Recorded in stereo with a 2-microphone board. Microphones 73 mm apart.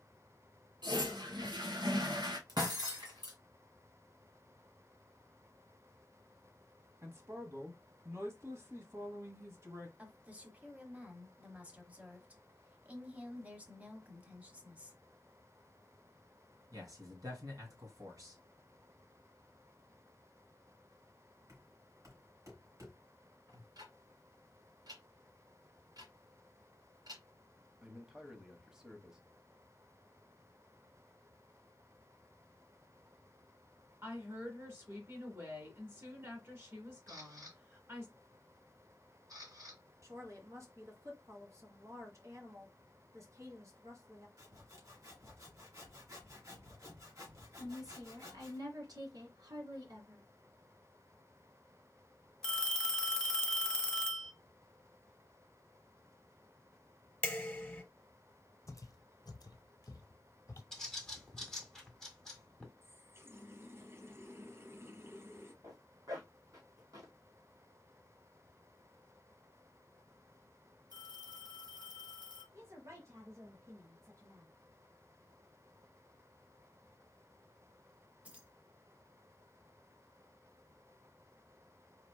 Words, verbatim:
And Spargo, noiselessly following his direct... Of the superior man, the master observed. In him there's no contentiousness. Yes, he's a definite ethical force. I'm entirely at your service. I heard her sweeping away, and soon after she was gone, I... Surely it must be the footfall of some large animal, this cadence rustling up. And this here, I never take it, hardly ever. Right to have his own opinion in such a matter.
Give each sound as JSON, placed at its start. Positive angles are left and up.
{"t": 0.8, "sound": "a toilet flushing", "side_deg": -85, "distance_m": 1.1}
{"t": 2.5, "sound": "breaking glass", "side_deg": -75, "distance_m": 2.5}
{"t": 7.0, "sound": "a man speaking", "side_deg": -40, "distance_m": 1.4}
{"t": 10.0, "sound": "a woman speaking", "side_deg": -20, "distance_m": 1.1}
{"t": 16.7, "sound": "a man speaking", "side_deg": -55, "distance_m": 2.5}
{"t": 21.5, "sound": "knocking", "side_deg": -50, "distance_m": 3.5}
{"t": 23.5, "sound": "ticking", "side_deg": -65, "distance_m": 2.5}
{"t": 27.8, "sound": "a man speaking", "side_deg": -10, "distance_m": 1.0}
{"t": 34.0, "sound": "a woman speaking", "side_deg": -40, "distance_m": 2.0}
{"t": 37.1, "sound": "a camera shutter", "side_deg": -60, "distance_m": 2.0}
{"t": 40.0, "sound": "a woman speaking", "side_deg": -45, "distance_m": 1.5}
{"t": 44.4, "sound": "sawing", "side_deg": -50, "distance_m": 2.0}
{"t": 47.6, "sound": "a woman speaking", "side_deg": -65, "distance_m": 2.5}
{"t": 52.4, "sound": "a phone ringing", "side_deg": 10, "distance_m": 0.9}
{"t": 57.2, "sound": "dishes clattering", "side_deg": 15, "distance_m": 1.0}
{"t": 58.7, "sound": "footsteps", "side_deg": 45, "distance_m": 0.6}
{"t": 60.7, "sound": "a bird", "side_deg": 5, "distance_m": 1.5}
{"t": 62.8, "sound": "a running tap", "side_deg": -35, "distance_m": 1.0}
{"t": 65.6, "sound": "a zipper", "side_deg": -60, "distance_m": 2.0}
{"t": 70.9, "sound": "a phone ringing", "side_deg": -75, "distance_m": 3.0}
{"t": 72.5, "sound": "a woman speaking", "side_deg": -50, "distance_m": 1.3}
{"t": 78.2, "sound": "keys jangling", "side_deg": -20, "distance_m": 1.1}